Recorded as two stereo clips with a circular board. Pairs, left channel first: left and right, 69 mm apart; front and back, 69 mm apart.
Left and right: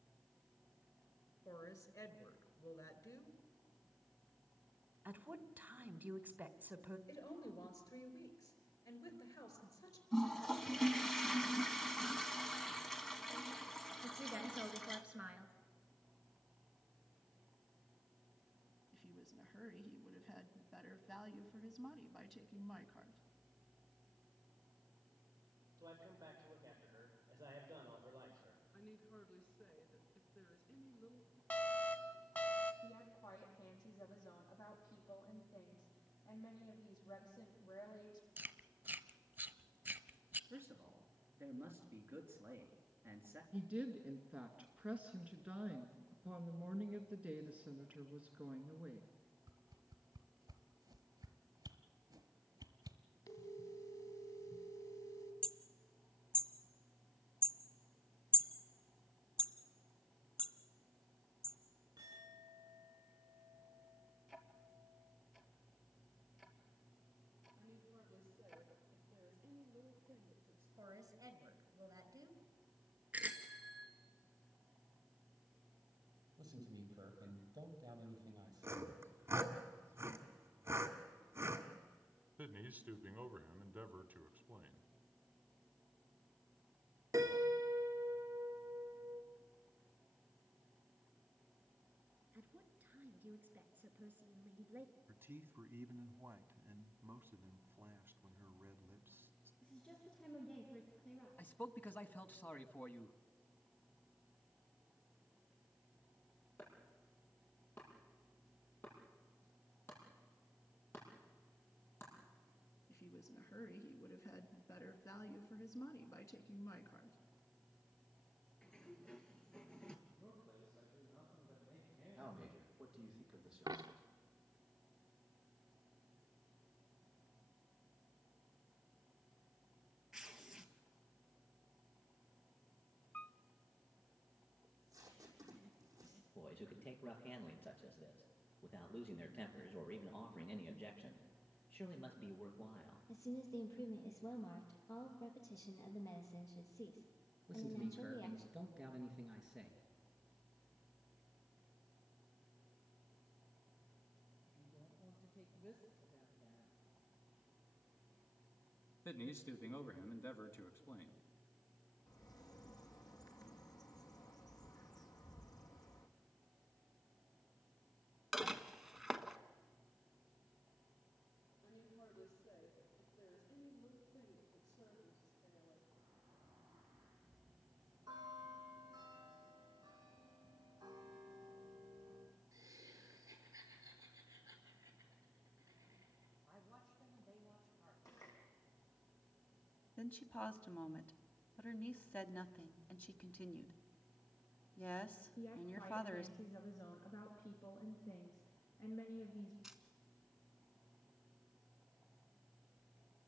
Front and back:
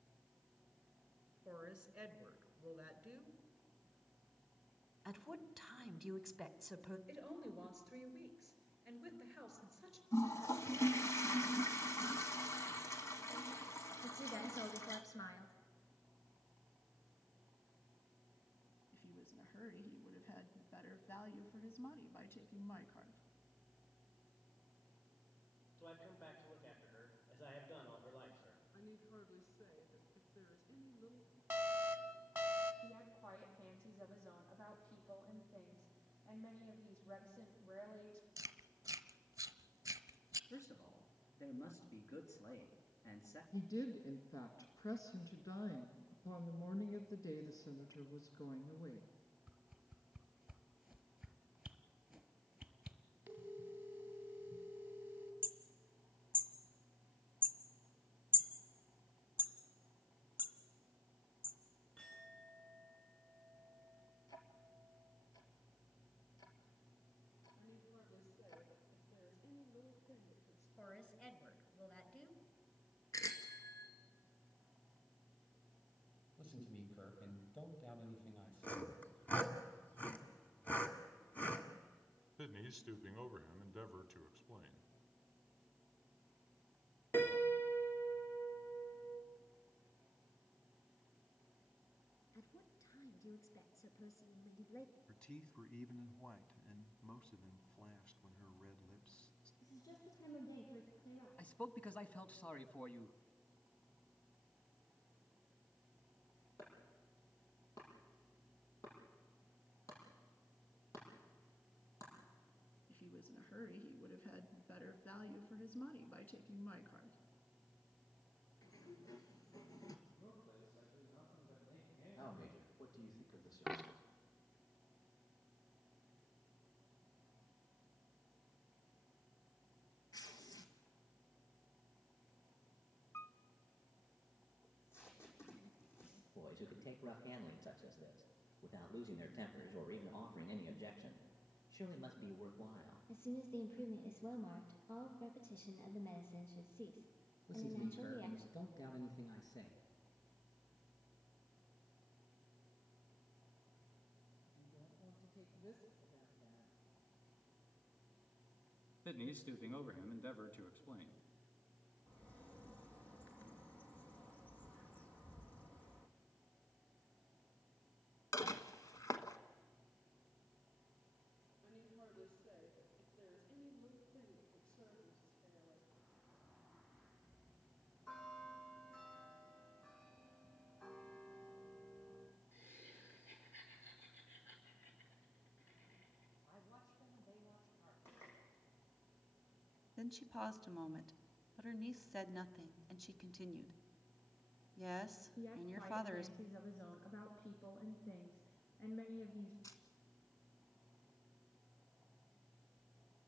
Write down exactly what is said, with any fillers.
Horace Edward. Will that do? At what time do you expect Sir Per- It only wants three weeks, and with the house in such... He then slowly Clark smiled. If he was in a hurry, he would have had better value for his money by taking my card. So I've come back to look after her, as I have done all her life, sir. I need hardly say that if there is any little... He had quiet fancies of his own about people and things, and many of these reticent, rarely... First of all, they must be good sleighing, and second... He did, in fact, press him to dine upon the morning of the day the senator was going away. Horace Edward. Will that do? Listen to me, Kirk, and don't doubt anything I say. Sidney, stooping over him, endeavored to explain. At what time do you expect Sir Percy and Lady Blake? Her teeth were even and white, and most of them flashed when her red lips... This is just the time of day for it to clear up. I spoke because I felt sorry for you. If he was in a hurry, he would have had better value for his money by taking my card. Your place, I do nothing but make game. Now, Major, what do you think of this youngster? Boys who can take rough handling such as this, without losing their tempers or even offering any objection, surely must be worthwhile. As soon as the improvement is well marked, all repetition of the medicine should cease. Listen to me, sir, and don't doubt anything I say. You don't want to take this to that man. Sidney, stooping over him, endeavored to explain. Then she paused a moment, but her niece said nothing, and she continued. Yes, and your father is... He had of his own about people and things, and many of these...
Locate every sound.
1.4 s a woman speaking: 105° left, 2.5 m
5.0 s a woman speaking: 95° right, 1.5 m
7.1 s a woman speaking: 95° left, 4.5 m
10.1 s a toilet flushing: 10° left, 1.5 m
14.0 s a woman speaking: 15° right, 3 m
18.9 s a woman speaking: 5° left, 1.6 m
25.8 s a man speaking: 55° right, 8.5 m
28.7 s a woman speaking: 20° left, 3 m
31.5 s an alarm: 140° left, 1.6 m
32.8 s a woman speaking: 65° left, 7 m
38.4 s chewing: 150° right, 0.7 m
40.5 s a man speaking: 35° right, 4 m
43.5 s a woman speaking: 20° right, 2 m
49.5 s a whoosh: 100° right, 1.3 m
53.3 s a phone ringing: 115° left, 2.5 m
55.4 s hammering: 155° left, 1.2 m
62.0 s a clink: 70° right, 10 m
64.3 s ticking: straight ahead, 2.5 m
67.6 s a woman speaking: 35° right, 5.5 m
70.8 s a woman speaking: 75° right, 3 m
73.1 s a bicycle bell: 25° right, 2 m
76.4 s a man speaking: 65° right, 5.5 m
78.6 s sawing: 60° right, 1.9 m
82.4 s a man speaking: 100° right, 1.2 m
87.1 s a piano: 55° right, 2.5 m
92.3 s a woman speaking: 30° right, 3 m
95.1 s a man speaking: 65° right, 1.2 m
99.6 s a woman speaking: 15° left, 3.5 m
101.4 s a man speaking: 50° left, 1.2 m
106.6 s chopping: 35° left, 7 m
112.9 s a woman speaking: 60° left, 2.5 m
118.6 s a sliding door: 15° left, 2 m
120.1 s a man speaking: 10° left, 10 m
122.2 s a man speaking: 10° right, 7.5 m
123.7 s a dropped coin: 90° right, 0.9 m
130.1 s tearing paper: 5° right, 1.6 m
133.1 s a piano: 30° left, 0.7 m
134.6 s tape being pulled: 50° right, 6.5 m
136.3 s a man speaking: 25° left, 4.5 m
143.1 s a woman speaking: 50° left, 5 m
147.5 s a man speaking: 5° right, 3.5 m
154.5 s a woman speaking: 20° left, 3.5 m
159.1 s a man speaking: 50° left, 2 m
162.1 s a bird: 65° left, 2.5 m
168.3 s dishes clattering: 5° right, 1.2 m
171.6 s a woman speaking: 70° left, 6.5 m
175.9 s an explosion: 75° right, 6.5 m
177.2 s a bell: 75° right, 5 m
182.5 s laughter: 55° right, 4.5 m
186.5 s a man speaking: 5° left, 7.5 m
188.1 s a running tap: 55° left, 7 m
190.0 s a woman speaking: 90° left, 1.0 m
195.4 s a woman speaking: 60° left, 2.5 m
199.6 s a camera shutter: 5° right, 1.8 m